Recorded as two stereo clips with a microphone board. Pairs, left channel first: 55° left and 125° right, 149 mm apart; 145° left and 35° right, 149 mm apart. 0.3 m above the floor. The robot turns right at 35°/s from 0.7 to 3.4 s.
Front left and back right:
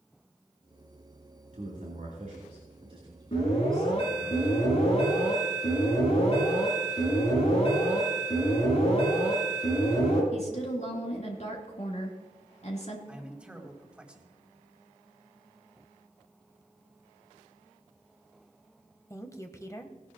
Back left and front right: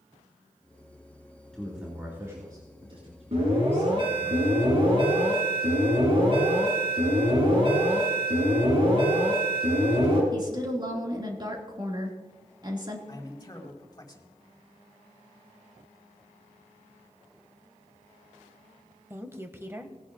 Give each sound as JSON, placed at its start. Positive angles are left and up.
{"t": 1.5, "sound": "a man speaking", "azimuth_deg": -130, "distance_m": 3.5}
{"t": 3.3, "sound": "an alarm", "azimuth_deg": 10, "distance_m": 5.0}
{"t": 10.3, "sound": "a woman speaking", "azimuth_deg": 20, "distance_m": 2.5}
{"t": 13.1, "sound": "a man speaking", "azimuth_deg": 160, "distance_m": 1.7}
{"t": 19.1, "sound": "a woman speaking", "azimuth_deg": 15, "distance_m": 1.0}